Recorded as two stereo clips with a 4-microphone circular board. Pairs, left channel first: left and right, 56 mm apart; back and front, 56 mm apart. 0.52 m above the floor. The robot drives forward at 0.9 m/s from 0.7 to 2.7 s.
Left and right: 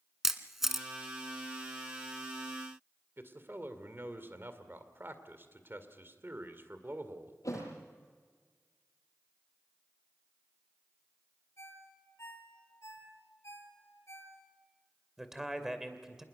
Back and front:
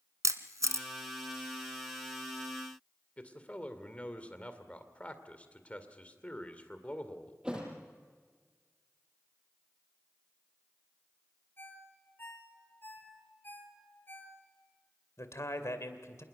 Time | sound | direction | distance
0.2 | a camera shutter | 5° right | 1.0 m
3.2 | a man speaking | 120° right | 2 m
7.4 | a thud | 75° left | 9.5 m
11.6 | a ringtone | 130° left | 6 m
15.2 | a man speaking | 170° right | 2.5 m